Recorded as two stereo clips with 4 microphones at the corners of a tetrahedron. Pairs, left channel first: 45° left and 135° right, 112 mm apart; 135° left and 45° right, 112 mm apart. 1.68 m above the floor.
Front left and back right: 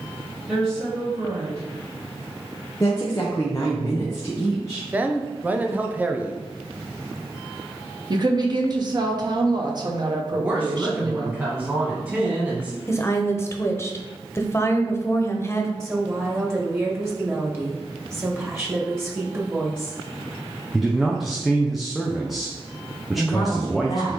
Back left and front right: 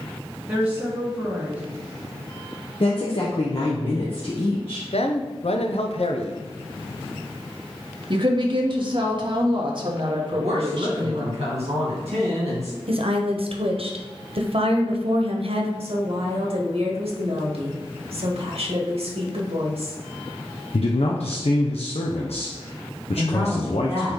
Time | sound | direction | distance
0.5 | a woman speaking | 120° right | 3.5 m
2.8 | a woman speaking | 105° left | 1.2 m
4.9 | a man speaking | 150° left | 0.7 m
8.1 | a woman speaking | 85° right | 1.3 m
10.3 | a woman speaking | 70° right | 2.5 m
12.9 | a woman speaking | 20° right | 1.0 m
15.8 | a woman speaking | 70° right | 1.8 m
20.7 | a man speaking | 135° left | 0.7 m
23.2 | a woman speaking | 80° left | 2.5 m